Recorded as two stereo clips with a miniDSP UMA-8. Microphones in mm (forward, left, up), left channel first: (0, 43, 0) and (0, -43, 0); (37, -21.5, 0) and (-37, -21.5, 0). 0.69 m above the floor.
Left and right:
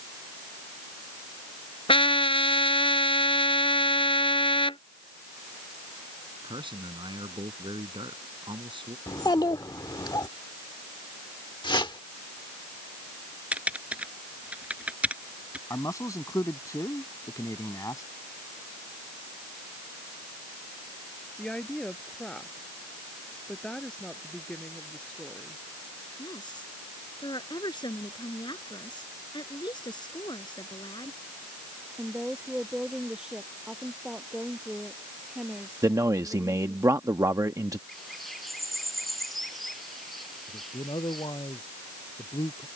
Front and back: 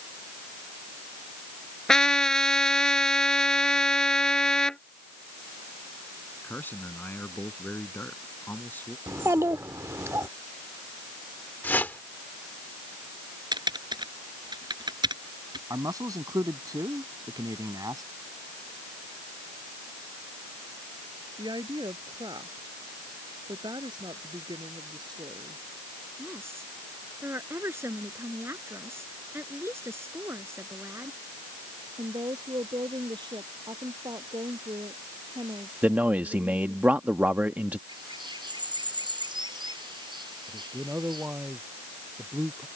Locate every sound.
1.9 s a trumpet: 80° left
6.4 s a man speaking: 65° right
9.1 s a child speaking: 130° left
11.6 s a whoosh: 65° left
13.5 s typing on a keyboard: 165° right
15.7 s a man speaking: 145° left
21.4 s a woman speaking: 170° left
26.2 s a woman speaking: 125° left
32.0 s a woman speaking: 170° right
35.8 s a man speaking: 120° right
37.9 s a bird: straight behind
40.5 s a man speaking: 115° left